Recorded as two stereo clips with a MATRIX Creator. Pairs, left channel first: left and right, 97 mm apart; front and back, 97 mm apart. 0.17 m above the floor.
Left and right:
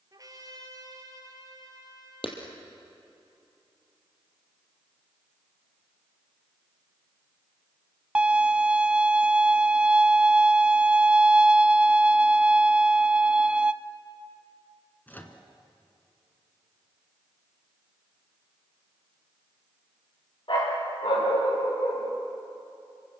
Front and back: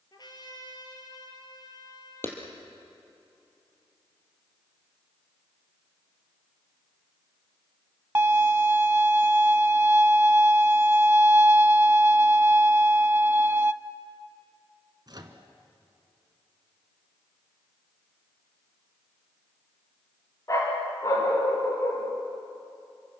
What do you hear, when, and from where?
0.1 s a trumpet: 40° right, 3.5 m
2.2 s a clap: 65° left, 4 m
8.2 s a violin: 155° right, 0.5 m
15.1 s a microwave: 155° left, 1.9 m
20.5 s a dog barking: 55° left, 6 m